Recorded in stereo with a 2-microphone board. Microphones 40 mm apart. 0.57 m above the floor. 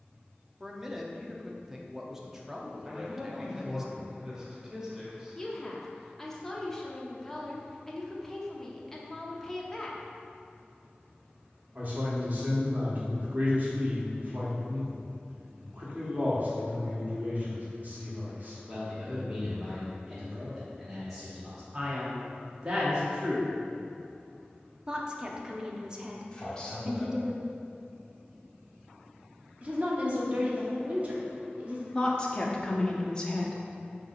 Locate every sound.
0.6 s a man speaking: 10° right (ahead or behind), 0.7 m
2.9 s a man speaking: 15° right (ahead or behind), 1.6 m
5.3 s a woman speaking: 10° left (ahead or behind), 0.9 m
11.8 s a man speaking: 45° right (ahead or behind), 1.8 m
18.7 s a man speaking: 10° right (ahead or behind), 1.7 m
21.7 s a man speaking: 20° right (ahead or behind), 1.0 m
24.9 s a woman speaking: 20° right (ahead or behind), 0.7 m
26.3 s a man speaking: 20° left (ahead or behind), 1.6 m
29.6 s a woman speaking: 35° right (ahead or behind), 1.1 m
31.9 s a woman speaking: 25° left (ahead or behind), 0.6 m